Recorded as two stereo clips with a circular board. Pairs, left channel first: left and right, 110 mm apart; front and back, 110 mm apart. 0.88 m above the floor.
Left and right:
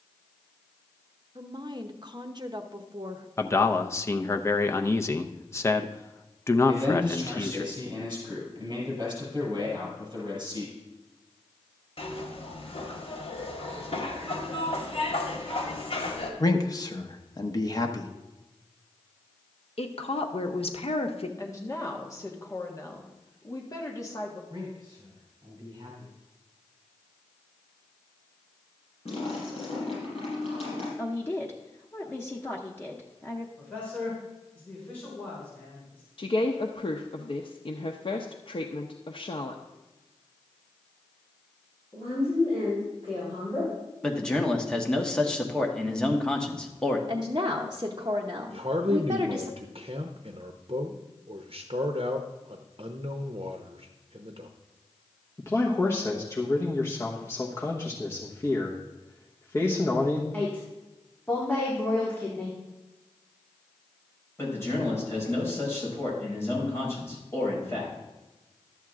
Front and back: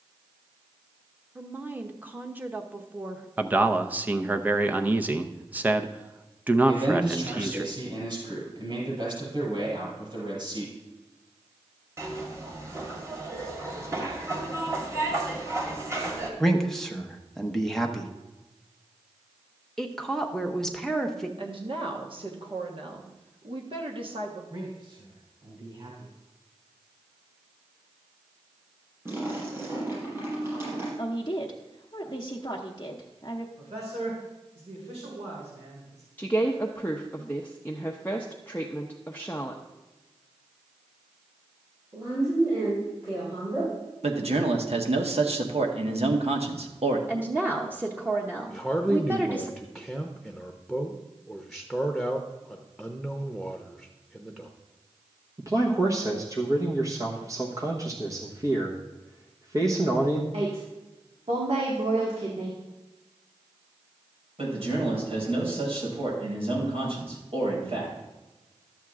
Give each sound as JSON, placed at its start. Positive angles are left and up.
{"t": 1.4, "sound": "a woman speaking", "azimuth_deg": -115, "distance_m": 0.9}
{"t": 3.4, "sound": "a man speaking", "azimuth_deg": 120, "distance_m": 0.6}
{"t": 6.7, "sound": "a man speaking", "azimuth_deg": -140, "distance_m": 5.5}
{"t": 12.0, "sound": "a zipper", "azimuth_deg": 120, "distance_m": 1.7}
{"t": 16.4, "sound": "a man speaking", "azimuth_deg": 85, "distance_m": 0.9}
{"t": 19.8, "sound": "a woman speaking", "azimuth_deg": 85, "distance_m": 1.0}
{"t": 21.4, "sound": "a woman speaking", "azimuth_deg": 150, "distance_m": 1.4}
{"t": 24.5, "sound": "a man speaking", "azimuth_deg": -135, "distance_m": 2.5}
{"t": 29.1, "sound": "a splash", "azimuth_deg": 115, "distance_m": 5.5}
{"t": 31.0, "sound": "a woman speaking", "azimuth_deg": 30, "distance_m": 0.8}
{"t": 33.6, "sound": "a man speaking", "azimuth_deg": 165, "distance_m": 3.5}
{"t": 36.2, "sound": "a woman speaking", "azimuth_deg": 70, "distance_m": 0.7}
{"t": 41.9, "sound": "a woman speaking", "azimuth_deg": 140, "distance_m": 5.5}
{"t": 44.0, "sound": "a man speaking", "azimuth_deg": 170, "distance_m": 1.3}
{"t": 47.1, "sound": "a woman speaking", "azimuth_deg": -115, "distance_m": 0.8}
{"t": 48.5, "sound": "a man speaking", "azimuth_deg": -85, "distance_m": 0.7}
{"t": 55.4, "sound": "a man speaking", "azimuth_deg": 140, "distance_m": 1.1}
{"t": 60.3, "sound": "a woman speaking", "azimuth_deg": 165, "distance_m": 1.8}
{"t": 64.4, "sound": "a man speaking", "azimuth_deg": 155, "distance_m": 4.5}